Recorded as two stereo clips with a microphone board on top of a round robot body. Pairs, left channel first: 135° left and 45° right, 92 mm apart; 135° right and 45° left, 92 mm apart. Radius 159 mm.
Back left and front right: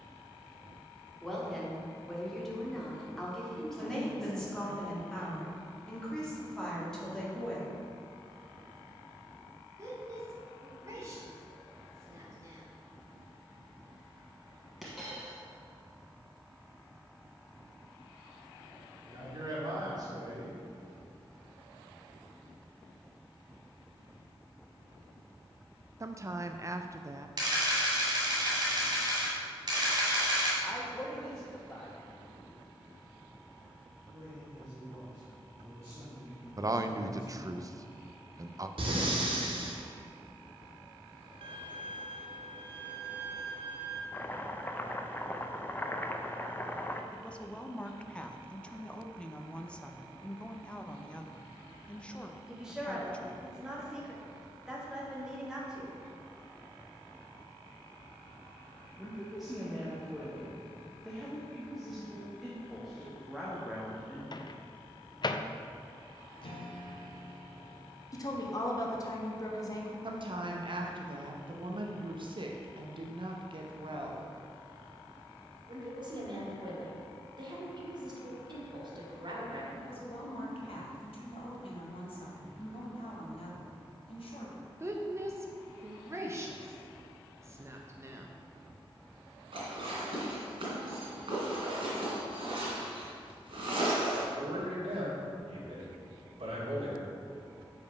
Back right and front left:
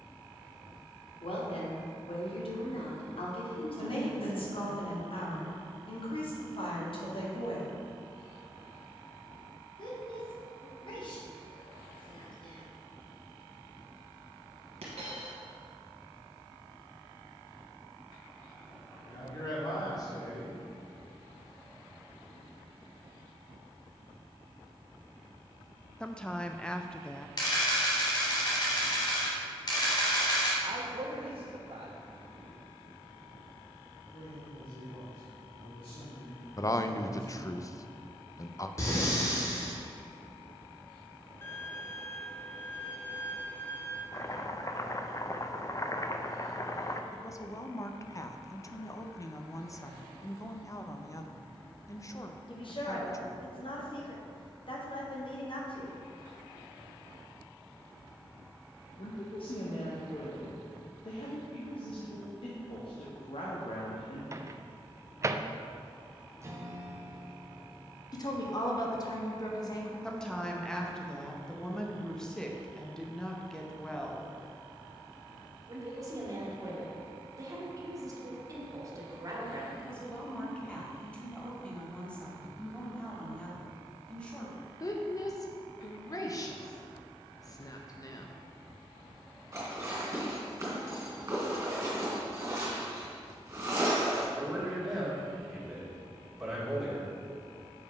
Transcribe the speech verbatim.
Well, then, when you're doing that, I'll give you The some mate then hints. scalded an hour, increased the fire till they boiled. Goodness gracious, snapped Anne. Got your advice, lady. Some time after that, I what is it about Everything was lost. There was something But I knew the special. truth, and I... It was a well-marked path entering the opening on one side and going out on the other. In short, To be a sure, cabin it's not a secret. That's what I've been leading up to. When Lucy and Anne awakened, they had an invisible impulse to crowd around and She told me all about the time you broke his ankle. some time after that, the woman grew sick and did not get well. When Lucy and Anne awakened, they had an irresistible impulse to crowd around. It was a well-marked path entering the opening on one side and going out on the other. In short, Goodness gracious, snapped Nan. I'll ring it again, he begged, but I'm holding her.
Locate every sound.
1.2 s a woman speaking: 140° right, 1.9 m
3.8 s a woman speaking: 140° right, 2.5 m
9.8 s a woman speaking: 105° right, 3 m
14.8 s a dropped coin: 45° left, 1.0 m
19.1 s a man speaking: 90° right, 2.5 m
26.0 s a woman speaking: 60° right, 0.5 m
27.4 s a camera shutter: 90° right, 1.6 m
30.6 s a man speaking: 65° left, 1.2 m
34.1 s a man speaking: 105° right, 2.5 m
36.6 s a man speaking: 90° right, 0.6 m
38.8 s breathing: 75° right, 0.8 m
41.4 s a violin: 70° right, 0.7 m
44.1 s chopping: 165° right, 0.7 m
47.1 s a woman speaking: 155° right, 0.8 m
52.5 s a woman speaking: 125° right, 2 m
59.0 s a woman speaking: 130° right, 1.3 m
64.3 s a microwave: 100° left, 0.5 m
66.4 s a guitar: 105° left, 0.9 m
68.1 s a woman speaking: 175° right, 1.4 m
70.0 s a woman speaking: 55° right, 0.9 m
75.7 s a woman speaking: 10° right, 2 m
79.8 s a woman speaking: 145° left, 2.0 m
84.8 s a woman speaking: 95° right, 0.8 m
89.5 s dishes clattering: 15° right, 2.5 m
94.3 s a man speaking: 45° right, 2.5 m